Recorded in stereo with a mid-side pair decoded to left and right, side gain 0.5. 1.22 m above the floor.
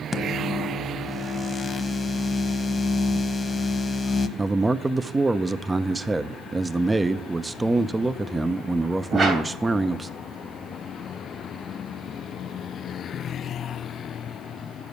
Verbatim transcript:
Now the mark of the floor was upon his head, as the maid, who had stolen to look at him when the rough men were swearing up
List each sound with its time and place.
0.1 s a microwave: 35° left, 1.0 m
4.4 s a man speaking: 15° right, 0.6 m
9.1 s a whoosh: 45° right, 2.5 m